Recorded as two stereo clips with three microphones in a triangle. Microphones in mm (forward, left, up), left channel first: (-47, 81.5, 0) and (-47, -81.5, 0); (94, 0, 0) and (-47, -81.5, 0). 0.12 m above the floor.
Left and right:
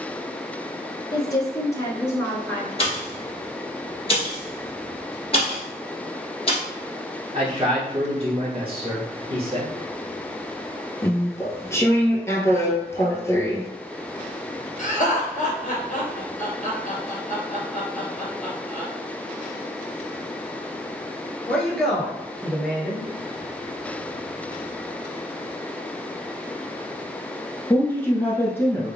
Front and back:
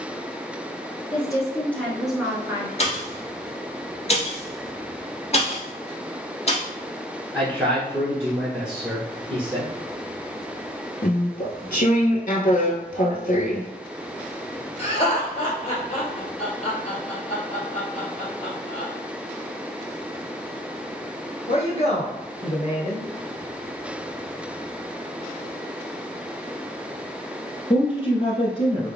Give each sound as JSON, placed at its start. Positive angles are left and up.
{"t": 1.1, "sound": "a woman speaking", "azimuth_deg": 55, "distance_m": 1.2}
{"t": 2.8, "sound": "a pop", "azimuth_deg": 55, "distance_m": 1.4}
{"t": 7.3, "sound": "a man speaking", "azimuth_deg": -65, "distance_m": 1.4}
{"t": 11.0, "sound": "chewing", "azimuth_deg": 20, "distance_m": 0.6}
{"t": 14.8, "sound": "laughter", "azimuth_deg": 70, "distance_m": 1.9}
{"t": 21.5, "sound": "a man speaking", "azimuth_deg": 5, "distance_m": 1.5}
{"t": 27.7, "sound": "a woman speaking", "azimuth_deg": 25, "distance_m": 1.2}